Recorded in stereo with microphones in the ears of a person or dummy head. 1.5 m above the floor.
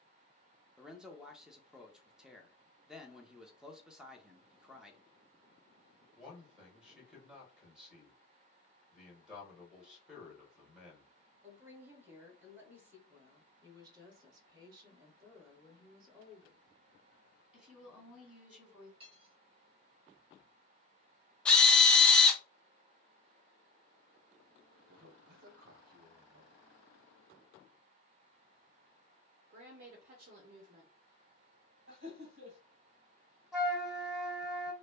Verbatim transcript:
Lorenzo watched his approach with terror. Then, when he was close beside him, he cried, "One thing she could not conceive, the indomitable spirit of the men." "Well, bring him here and let me see." Well, he was just as patient and thorough when he was older. If you will only use your voice. Look, that's a cock you all know. Graham made a petulant movement.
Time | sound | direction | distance
0.8 | a man speaking | 5° right (ahead or behind) | 0.6 m
6.2 | a man speaking | 5° right (ahead or behind) | 1.4 m
11.4 | a woman speaking | 15° right (ahead or behind) | 1.4 m
13.1 | a woman speaking | 25° right (ahead or behind) | 1.2 m
17.5 | a woman speaking | 10° right (ahead or behind) | 1.9 m
19.0 | cutlery clinking | 35° right (ahead or behind) | 1.7 m
21.4 | a drill | 5° left (ahead or behind) | 0.6 m
24.9 | a man speaking | 75° right (ahead or behind) | 0.8 m
29.5 | a woman speaking | 50° right (ahead or behind) | 0.6 m
31.9 | laughter | 60° right (ahead or behind) | 1.3 m
33.5 | a flute | 5° right (ahead or behind) | 1.2 m